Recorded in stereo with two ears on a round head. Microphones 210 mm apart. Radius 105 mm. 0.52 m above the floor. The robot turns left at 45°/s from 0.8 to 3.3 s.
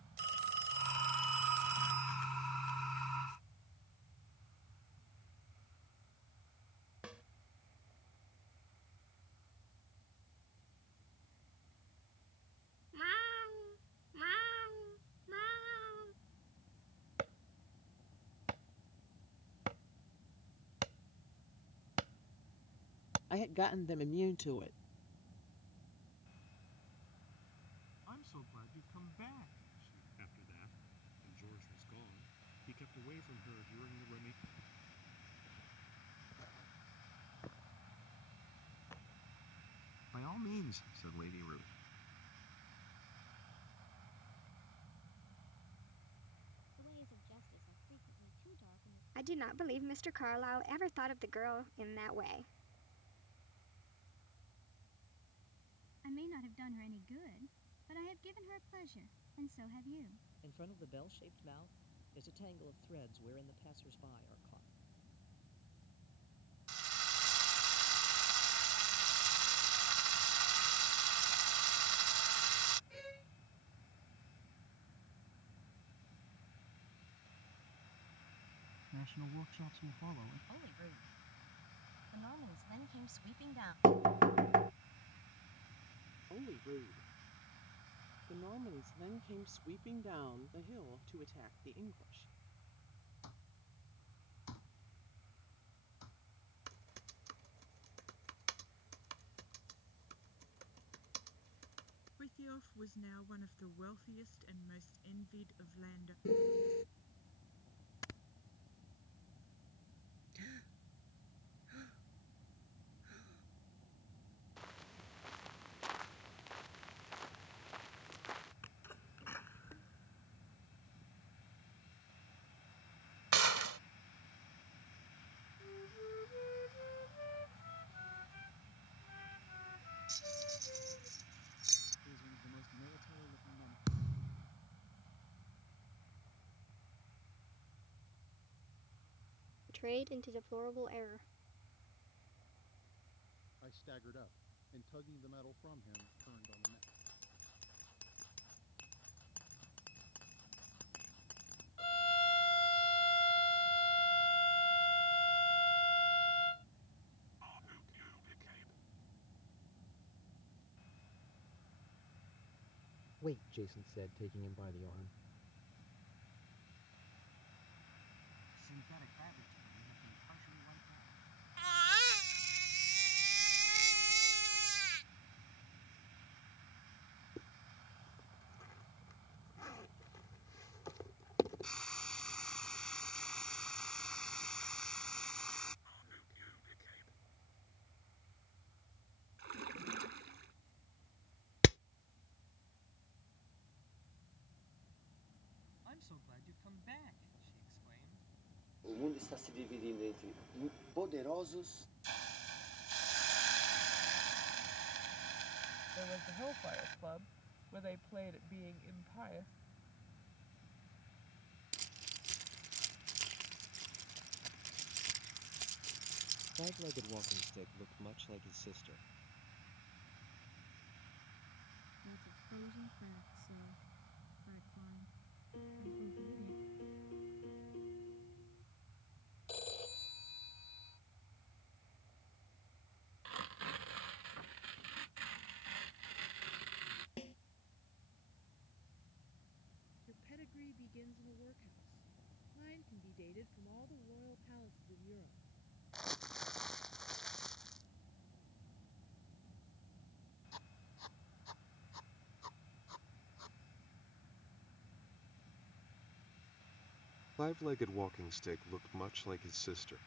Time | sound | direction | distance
0.2 | a phone ringing | 40° right | ?
7.0 | a snare drum | 5° right (ahead or behind) | ?
12.9 | a cat meowing | 50° right (ahead or behind) | ?
17.2 | chopping | 35° right (ahead or behind) | ?
23.3 | a woman speaking | 30° left (ahead or behind) | ?
28.1 | a man speaking | 75° left (ahead or behind) | ?
30.2 | a man speaking | 40° left (ahead or behind) | ?
34.4 | footsteps | 15° left (ahead or behind) | ?
40.1 | a man speaking | 80° left | ?
46.8 | a woman speaking | 75° left (ahead or behind) | ?
49.1 | a woman speaking | 50° right (ahead or behind) | ?
56.0 | a woman speaking | 40° right (ahead or behind) | ?
60.4 | a man speaking | 40° left (ahead or behind) | ?
66.7 | a drill | 70° right (ahead or behind) | ?
72.9 | a violin | centre (ahead or behind) | ?
78.9 | a man speaking | 75° right (ahead or behind) | ?
80.5 | a woman speaking | 70° right (ahead or behind) | ?
83.8 | knocking | 35° right (ahead or behind) | ?
86.3 | a woman speaking | 25° right (ahead or behind) | ?
93.2 | an alarm clock | 80° left | ?
96.7 | typing on a keyboard | 45° right (ahead or behind) | ?
102.2 | a woman speaking | 65° left (ahead or behind) | ?
106.2 | a piano | 65° left (ahead or behind) | ?
108.0 | snoring | 15° left (ahead or behind) | ?
110.3 | a gasp | 70° right (ahead or behind) | ?
114.6 | footsteps | centre (ahead or behind) | ?
118.6 | a sneeze | 10° left (ahead or behind) | ?
123.3 | a gunshot | 70° right (ahead or behind) | ?
125.6 | a flute | 45° left (ahead or behind) | ?
130.1 | keys jangling | 15° right (ahead or behind) | ?
132.1 | a man speaking | 55° left (ahead or behind) | ?
133.9 | a thud | 20° right (ahead or behind) | ?
139.7 | a woman speaking | 30° right (ahead or behind) | ?
143.6 | a man speaking | 45° left (ahead or behind) | ?
145.9 | cutlery clinking | 5° left (ahead or behind) | ?
151.8 | a violin | 25° left (ahead or behind) | ?
157.4 | whispering | 15° right (ahead or behind) | ?
163.2 | a man speaking | 25° left (ahead or behind) | ?
168.5 | a man speaking | 70° right (ahead or behind) | ?
171.6 | a baby crying | 45° right (ahead or behind) | ?
177.4 | a zipper | 15° left (ahead or behind) | ?
181.6 | frying | 5° left (ahead or behind) | ?
185.8 | whispering | 15° left (ahead or behind) | ?
189.4 | a splash | 45° right (ahead or behind) | ?
191.6 | hammering | 50° left (ahead or behind) | ?
195.8 | a man speaking | 45° right (ahead or behind) | ?
198.8 | a man speaking | 5° right (ahead or behind) | ?
202.0 | a hiss | 60° right (ahead or behind) | ?
206.0 | a woman speaking | 10° right (ahead or behind) | ?
211.7 | keys jangling | 35° right (ahead or behind) | ?
216.6 | a man speaking | 25° right (ahead or behind) | ?
222.0 | a woman speaking | 80° right | ?
225.5 | a piano | 65° left (ahead or behind) | ?
229.5 | a phone ringing | 30° left (ahead or behind) | ?
233.2 | tearing paper | 60° right (ahead or behind) | ?
237.2 | a snare drum | 25° left (ahead or behind) | ?
240.1 | a woman speaking | 45° left (ahead or behind) | ?
245.9 | crumpling | centre (ahead or behind) | ?
250.5 | writing | 80° left | ?
257.4 | a man speaking | centre (ahead or behind) | ?